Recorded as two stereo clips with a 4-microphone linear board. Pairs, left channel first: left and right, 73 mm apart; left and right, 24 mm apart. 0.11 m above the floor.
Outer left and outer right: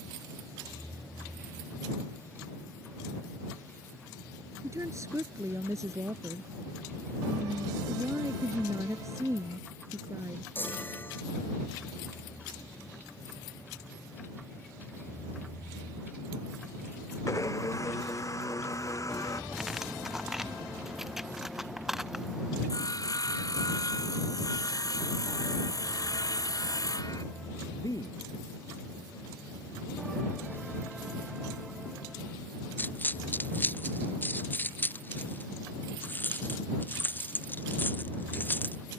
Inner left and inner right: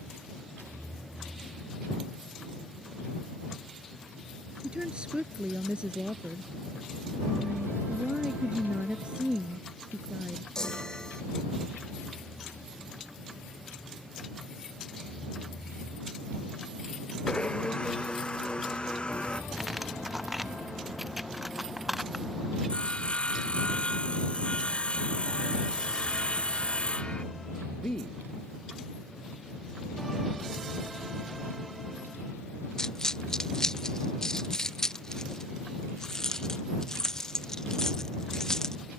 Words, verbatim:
He turned swiftly on Missus Lawford. Why could you not have seen? He cried. V.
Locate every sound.
4.6 s a woman speaking: 45° right (ahead or behind)
10.6 s a chime: 25° left (ahead or behind)
17.3 s a blender: 45° left (ahead or behind)
19.5 s cutlery clinking: 5° right (ahead or behind)
22.7 s sawing: 50° left (ahead or behind)
27.7 s a man speaking: 55° left (ahead or behind)
32.8 s a dropped coin: 25° left (ahead or behind)